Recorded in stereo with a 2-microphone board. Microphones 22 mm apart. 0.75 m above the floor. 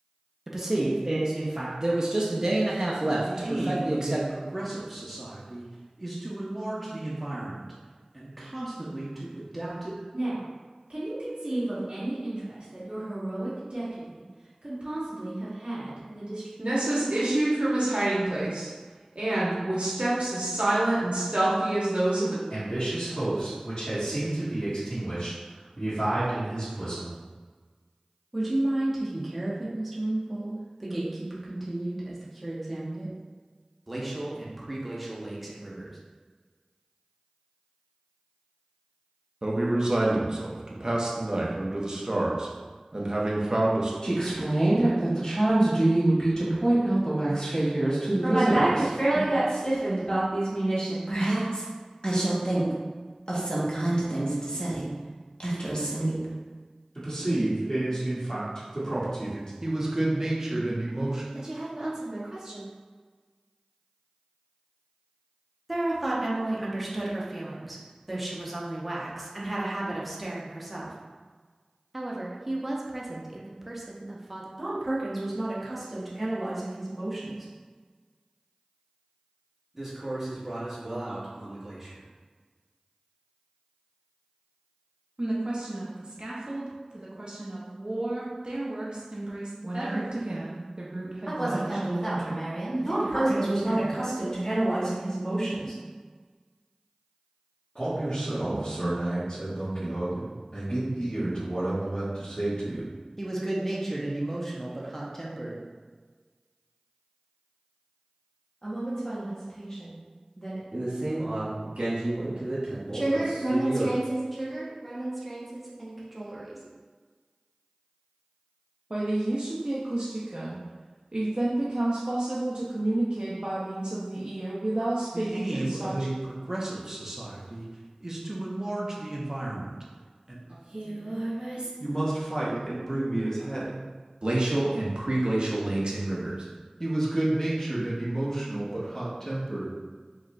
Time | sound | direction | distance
0.5 | a man speaking | 10° right (ahead or behind) | 0.7 m
1.8 | a man speaking | 25° right (ahead or behind) | 0.5 m
3.2 | a man speaking | 15° left (ahead or behind) | 0.6 m
10.1 | a woman speaking | 55° right (ahead or behind) | 2.0 m
16.6 | a woman speaking | 60° right (ahead or behind) | 1.0 m
22.5 | a man speaking | 60° left (ahead or behind) | 1.7 m
28.3 | a woman speaking | centre (ahead or behind) | 1.1 m
33.9 | a man speaking | 5° left (ahead or behind) | 0.7 m
39.4 | a man speaking | 30° right (ahead or behind) | 0.7 m
44.0 | a woman speaking | 35° left (ahead or behind) | 2.0 m
48.2 | a woman speaking | 55° left (ahead or behind) | 1.9 m
51.1 | a woman speaking | 45° left (ahead or behind) | 0.9 m
57.0 | a man speaking | 40° left (ahead or behind) | 1.5 m
59.6 | a man speaking | 20° right (ahead or behind) | 0.8 m
61.3 | a woman speaking | 30° right (ahead or behind) | 1.5 m
65.7 | a woman speaking | centre (ahead or behind) | 0.9 m
71.9 | a woman speaking | 5° right (ahead or behind) | 0.6 m
74.6 | a woman speaking | centre (ahead or behind) | 1.1 m
79.7 | a man speaking | 20° right (ahead or behind) | 1.8 m
85.2 | a woman speaking | 40° right (ahead or behind) | 1.0 m
89.6 | a woman speaking | 35° right (ahead or behind) | 0.5 m
91.3 | a woman speaking | 25° left (ahead or behind) | 1.1 m
92.8 | a woman speaking | 35° left (ahead or behind) | 1.5 m
97.8 | a man speaking | 55° left (ahead or behind) | 1.3 m
103.2 | a man speaking | 20° left (ahead or behind) | 0.7 m
108.6 | a woman speaking | 30° left (ahead or behind) | 0.8 m
110.7 | a man speaking | 55° right (ahead or behind) | 1.7 m
112.9 | a woman speaking | 30° left (ahead or behind) | 1.4 m
114.3 | a woman speaking | centre (ahead or behind) | 1.0 m
118.9 | a woman speaking | 50° right (ahead or behind) | 0.5 m
125.1 | a man speaking | 20° right (ahead or behind) | 0.7 m
130.5 | singing | 75° right (ahead or behind) | 1.7 m
131.8 | a man speaking | 30° left (ahead or behind) | 0.8 m
134.2 | a man speaking | 45° right (ahead or behind) | 0.7 m
136.8 | a man speaking | 30° left (ahead or behind) | 0.9 m